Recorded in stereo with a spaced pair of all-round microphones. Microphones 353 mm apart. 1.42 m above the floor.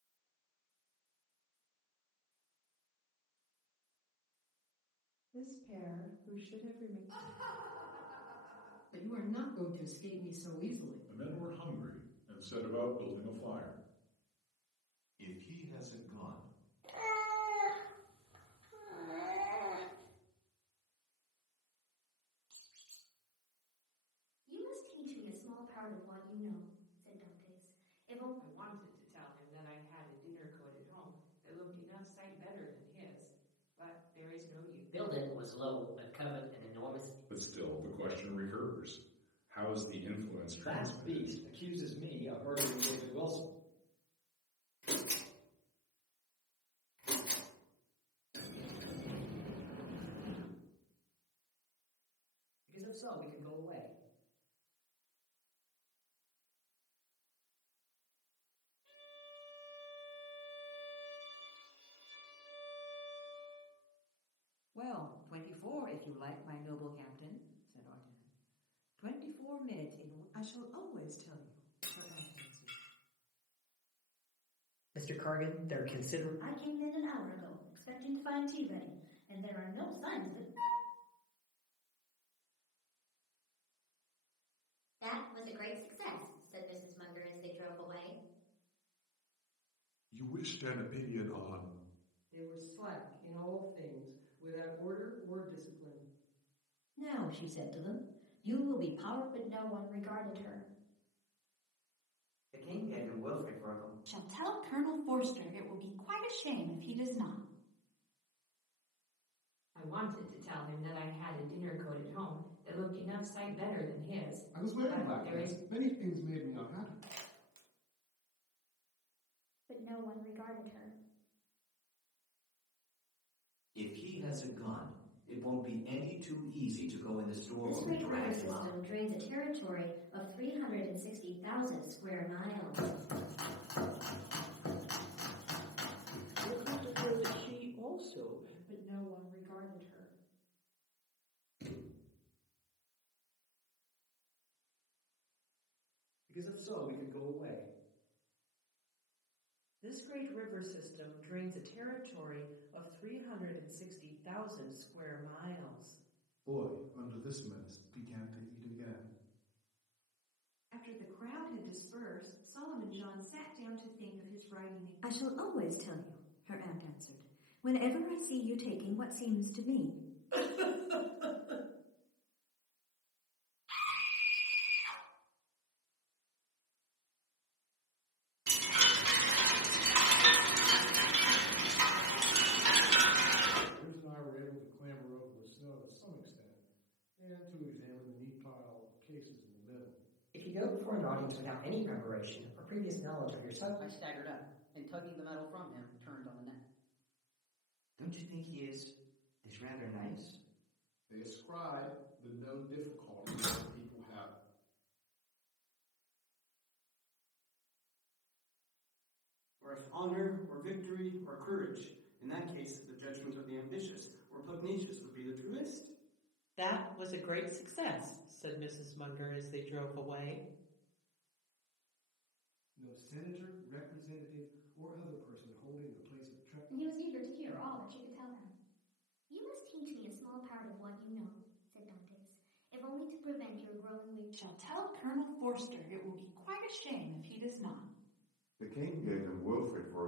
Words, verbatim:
This pair, who should have remained... But you are not going to escape me so easily. The men were hungry and set about building a fire. If he hasn't gone... You must teach me a small part of what you know, said Dantes. If only I wanted to tell him that I had a dinner coat at home that looked enough sight better than his. But there is no use. Building was low, but covered an enormous... But still, the question recurs. How is the influence transmitted? That beast accuses me of murdering David Wilson. Because if so, we can go away. Well, twenty-four, if you like, my noble captain, said Artan. Twenty-four minutes in... I shall always tell you, Sir Excellency. Mister Cargan, there are considerable... I came in an hour ago, expecting to find tea ready, and there are no signs that... That was a great success, said Missus Munger as they drove away. You wished an opinion on... They were slack in all things, without order or discipline. Now, she said to them, you will be power, but no one regarded her. The king gave him Wilfred for them. Shall tell Colonel Forster it will be quite a shame if he does not. I wanted to tell him that I had a dinner coat at home that looked enough sight better than his. I was wearing black dress. Many things made me unhappy. But no one regarded her. If he hasn't gone, it won't be any too easy to go in the storeroom and drag him out. This system drains a territory of three hundred sixty thousand square miles. It was told that she also, but no one regarded her. Because if so, we could go away. This great river system drains a territory of three hundred sixty thousand square miles. Boy, under this mess, began to eat again. After the crowd had dispersed, Solomon John sat down to think of his writing. I shall always tell you, her aunt answered, whenever I see you taking what seems to me. And to examine the neat pile of cases in the middle. If you go before an audience without any preparation or previous knowledge of your subject... I staggered up, and tugging the metal from him, turned on the net. Don't you think he is... is rather nice? They ascribe the no difficulty that people have. Or if honor, or victory, or courage, in that case, the judgment of the ambitious, or pugnacious would be the truest. That was a great success, said Missus Munger as they drove away. No senator, representative, or other person holding the place of trust. He was eager to hear all that she could tell him. You must teach me a small part of what you know, said Dantes, if only to prevent your growing weak. Shall tell Colonel Forster it will be quite a shame if he does not. The king gave him Wilfred for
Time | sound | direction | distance
5.3 | a woman speaking | 15° left (ahead or behind) | 0.8 m
7.1 | laughter | 20° right (ahead or behind) | 1.5 m
8.9 | a woman speaking | 60° left (ahead or behind) | 0.9 m
11.1 | a man speaking | 40° left (ahead or behind) | 1.3 m
15.2 | a man speaking | 85° left | 1.0 m
16.8 | a cat meowing | 15° right (ahead or behind) | 0.6 m
22.5 | a squeak | 55° right (ahead or behind) | 0.7 m
24.5 | a woman speaking | 80° right | 1.4 m
28.4 | a woman speaking | 25° right (ahead or behind) | 1.7 m
34.9 | a man speaking | 60° left (ahead or behind) | 1.4 m
37.3 | a man speaking | 30° right (ahead or behind) | 1.1 m
40.6 | a man speaking | 30° left (ahead or behind) | 0.9 m
42.6 | a camera shutter | 40° left (ahead or behind) | 1.9 m
48.3 | a bell | 25° right (ahead or behind) | 1.7 m
52.7 | a man speaking | 55° right (ahead or behind) | 0.8 m
58.9 | a violin | 80° right | 1.3 m
64.8 | a woman speaking | 45° left (ahead or behind) | 0.5 m
70.3 | a woman speaking | 50° left (ahead or behind) | 0.6 m
71.8 | dishes clattering | 25° left (ahead or behind) | 0.6 m
75.0 | a man speaking | 25° left (ahead or behind) | 0.5 m
76.4 | a woman speaking | 50° left (ahead or behind) | 1.2 m
80.6 | a flute | 65° left (ahead or behind) | 1.3 m
85.0 | a woman speaking | 40° left (ahead or behind) | 1.1 m
90.1 | a man speaking | 55° left (ahead or behind) | 0.5 m
92.3 | a woman speaking | 70° right (ahead or behind) | 0.8 m
97.0 | a woman speaking | 65° left (ahead or behind) | 0.9 m
99.3 | a woman speaking | centre (ahead or behind) | 1.3 m
102.5 | a man speaking | 20° right (ahead or behind) | 1.8 m
104.1 | a woman speaking | 85° right | 0.7 m
109.8 | a woman speaking | 15° right (ahead or behind) | 1.9 m
114.5 | a man speaking | 65° left (ahead or behind) | 1.1 m
117.0 | crumpling | 80° right | 0.6 m
119.7 | a woman speaking | 5° right (ahead or behind) | 0.9 m
123.8 | a man speaking | 70° left (ahead or behind) | 1.2 m
127.6 | a woman speaking | 30° left (ahead or behind) | 1.7 m
132.7 | chopping | 40° left (ahead or behind) | 0.6 m
136.4 | a woman speaking | 15° right (ahead or behind) | 0.5 m
138.7 | a woman speaking | 80° right | 1.8 m
141.6 | a thud | 30° right (ahead or behind) | 0.8 m
146.3 | a man speaking | 25° left (ahead or behind) | 1.1 m
149.8 | a woman speaking | 25° right (ahead or behind) | 0.8 m
156.5 | a man speaking | 10° right (ahead or behind) | 1.4 m
160.7 | a woman speaking | 55° right (ahead or behind) | 1.7 m
165.0 | a woman speaking | 45° left (ahead or behind) | 0.6 m
170.3 | a giggle | 50° right (ahead or behind) | 0.8 m
173.7 | a scream | 65° right (ahead or behind) | 0.8 m
178.5 | a chime | 60° right (ahead or behind) | 0.6 m
183.7 | a man speaking | 40° left (ahead or behind) | 1.0 m
190.3 | a man speaking | 20° right (ahead or behind) | 1.2 m
193.8 | a man speaking | 15° right (ahead or behind) | 0.7 m
198.0 | a man speaking | 70° right (ahead or behind) | 0.6 m
201.1 | a man speaking | 70° left (ahead or behind) | 1.0 m
203.3 | a door slam | 55° right (ahead or behind) | 1.7 m
209.6 | a man speaking | 80° right | 1.6 m
216.6 | a woman speaking | 20° left (ahead or behind) | 0.6 m
222.8 | a man speaking | 55° left (ahead or behind) | 1.1 m
226.7 | a woman speaking | 25° right (ahead or behind) | 1.1 m
229.3 | a woman speaking | 65° right (ahead or behind) | 0.7 m
234.3 | a woman speaking | 75° right (ahead or behind) | 0.7 m
238.6 | a man speaking | 70° left (ahead or behind) | 0.6 m